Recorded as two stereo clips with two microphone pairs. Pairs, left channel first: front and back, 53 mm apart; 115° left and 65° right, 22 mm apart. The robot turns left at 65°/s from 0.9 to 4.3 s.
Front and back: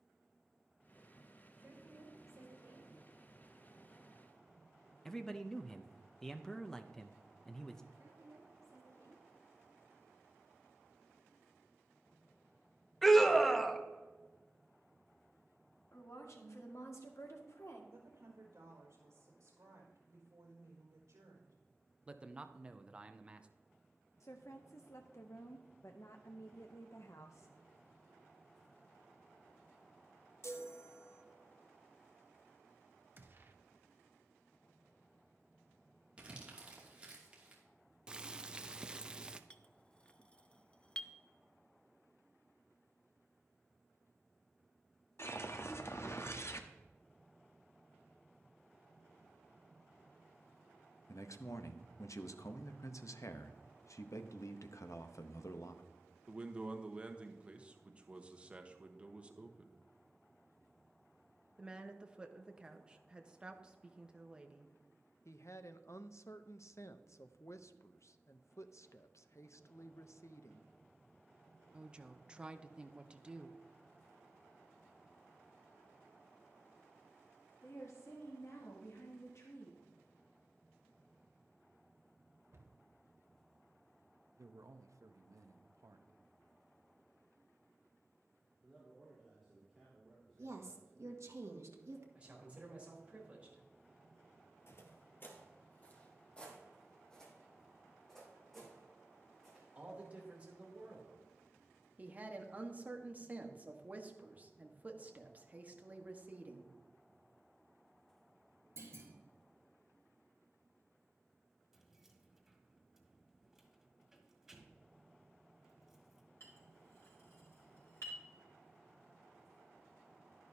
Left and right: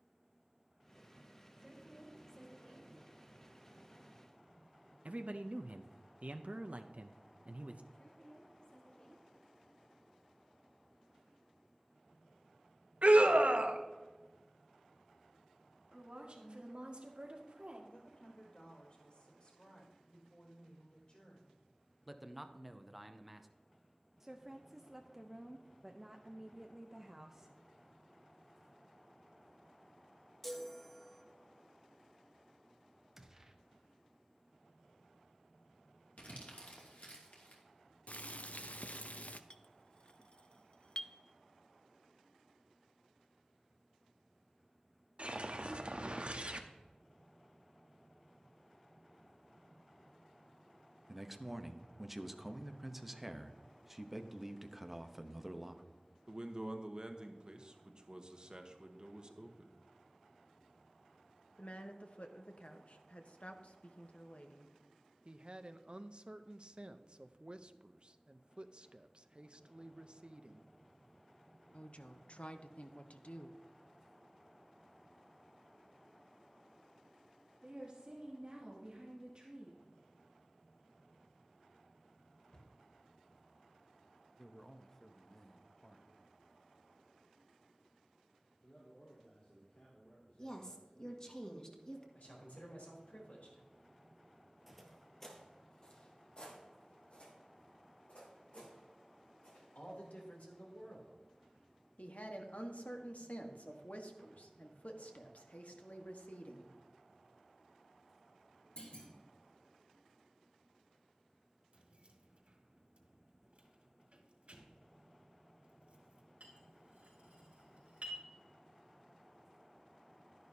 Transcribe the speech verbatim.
Everybody knew him. The Emperor liked him, and he was... We're watching for the monster bird of prey. eleven hundred dollars was subscribed before the meeting adjourned. Let them not know that I am the master. Sir Francis left the room, but not immediately the house. The next morning, when she was combing the prince's hair, she begged leave to cut off another lock. The window on the landing place, which was a sash window, was open. The man at the foot of the couch had stopped speaking to the lady. He had an uncertain sense of whispers and footsteps hastily receding. Ojo tried to think what to do. They are singing now behind the tree. There were only thirty men in the park. Yes, you're changed. You I shall consider myself privileged. All the difference in the world. He had an uncertain sense of whispers and footsteps hastily receding.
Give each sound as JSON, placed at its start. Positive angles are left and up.
{"t": 1.6, "sound": "a woman speaking", "azimuth_deg": -125, "distance_m": 3.5}
{"t": 5.0, "sound": "a man speaking", "azimuth_deg": -75, "distance_m": 0.5}
{"t": 7.9, "sound": "a woman speaking", "azimuth_deg": 170, "distance_m": 2.5}
{"t": 13.0, "sound": "a scream", "azimuth_deg": -85, "distance_m": 1.1}
{"t": 15.9, "sound": "a woman speaking", "azimuth_deg": -20, "distance_m": 1.8}
{"t": 17.9, "sound": "a woman speaking", "azimuth_deg": 155, "distance_m": 4.5}
{"t": 22.1, "sound": "a man speaking", "azimuth_deg": -150, "distance_m": 0.6}
{"t": 24.2, "sound": "a woman speaking", "azimuth_deg": 15, "distance_m": 0.6}
{"t": 30.4, "sound": "a chime", "azimuth_deg": 35, "distance_m": 0.8}
{"t": 33.2, "sound": "a gunshot", "azimuth_deg": -135, "distance_m": 0.9}
{"t": 36.2, "sound": "crumpling", "azimuth_deg": 115, "distance_m": 2.5}
{"t": 38.1, "sound": "boiling", "azimuth_deg": 110, "distance_m": 0.5}
{"t": 39.5, "sound": "a clink", "azimuth_deg": 70, "distance_m": 0.5}
{"t": 45.2, "sound": "a whoosh", "azimuth_deg": -30, "distance_m": 0.8}
{"t": 51.1, "sound": "a man speaking", "azimuth_deg": 20, "distance_m": 0.8}
{"t": 56.3, "sound": "a man speaking", "azimuth_deg": -115, "distance_m": 1.0}
{"t": 61.6, "sound": "a woman speaking", "azimuth_deg": 110, "distance_m": 1.1}
{"t": 65.2, "sound": "a woman speaking", "azimuth_deg": -15, "distance_m": 0.6}
{"t": 71.7, "sound": "a woman speaking", "azimuth_deg": 110, "distance_m": 0.7}
{"t": 77.6, "sound": "a woman speaking", "azimuth_deg": -15, "distance_m": 2.0}
{"t": 82.5, "sound": "a cupboard door", "azimuth_deg": 160, "distance_m": 1.8}
{"t": 84.4, "sound": "a man speaking", "azimuth_deg": -170, "distance_m": 0.8}
{"t": 88.6, "sound": "a man speaking", "azimuth_deg": 95, "distance_m": 3.5}
{"t": 90.4, "sound": "a woman speaking", "azimuth_deg": 170, "distance_m": 1.7}
{"t": 92.2, "sound": "a man speaking", "azimuth_deg": 115, "distance_m": 3.5}
{"t": 94.7, "sound": "footsteps", "azimuth_deg": 20, "distance_m": 1.7}
{"t": 99.8, "sound": "a man speaking", "azimuth_deg": 115, "distance_m": 3.0}
{"t": 102.0, "sound": "a woman speaking", "azimuth_deg": 120, "distance_m": 1.3}
{"t": 108.8, "sound": "a clunk", "azimuth_deg": 145, "distance_m": 5.0}
{"t": 111.7, "sound": "keys jangling", "azimuth_deg": -95, "distance_m": 1.8}
{"t": 116.4, "sound": "a clink", "azimuth_deg": -30, "distance_m": 3.5}